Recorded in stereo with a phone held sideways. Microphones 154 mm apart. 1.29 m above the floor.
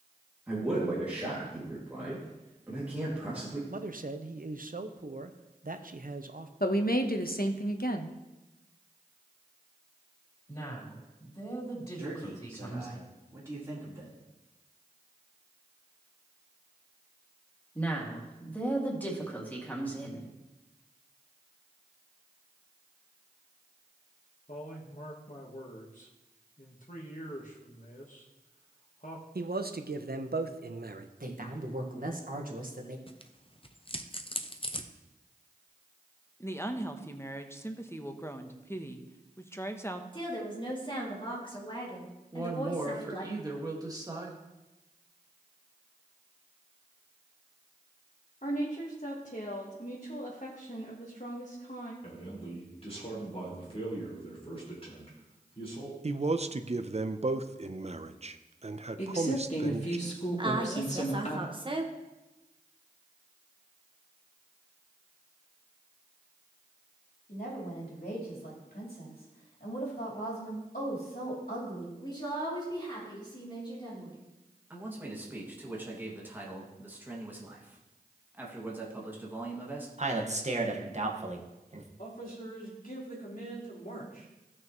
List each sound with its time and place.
0.5 s a man speaking: 10° right (ahead or behind), 2.5 m
3.7 s a man speaking: 60° right (ahead or behind), 0.7 m
6.6 s a woman speaking: 70° left (ahead or behind), 0.9 m
10.5 s a woman speaking: 30° left (ahead or behind), 3 m
12.0 s a man speaking: 15° right (ahead or behind), 3.5 m
17.8 s a woman speaking: 10° left (ahead or behind), 2 m
24.5 s a man speaking: 55° left (ahead or behind), 1.2 m
29.4 s a man speaking: 80° right, 0.7 m
31.2 s a man speaking: 65° right (ahead or behind), 1.4 m
33.1 s tearing paper: 35° left (ahead or behind), 0.6 m
36.4 s a woman speaking: 15° left (ahead or behind), 0.8 m
40.1 s a woman speaking: 30° left (ahead or behind), 2.5 m
42.3 s a woman speaking: 25° right (ahead or behind), 1.7 m
48.4 s a woman speaking: 50° left (ahead or behind), 1.2 m
52.0 s a man speaking: 40° left (ahead or behind), 4.5 m
56.0 s a man speaking: 45° right (ahead or behind), 0.5 m
59.0 s a woman speaking: 45° left (ahead or behind), 2.5 m
60.4 s a woman speaking: 30° right (ahead or behind), 1.3 m
67.3 s a woman speaking: 75° left (ahead or behind), 3.5 m
72.0 s a woman speaking: 30° left (ahead or behind), 3.5 m
74.7 s a man speaking: 10° right (ahead or behind), 1.9 m
80.0 s a man speaking: 45° right (ahead or behind), 1.3 m
82.0 s a man speaking: 60° left (ahead or behind), 4 m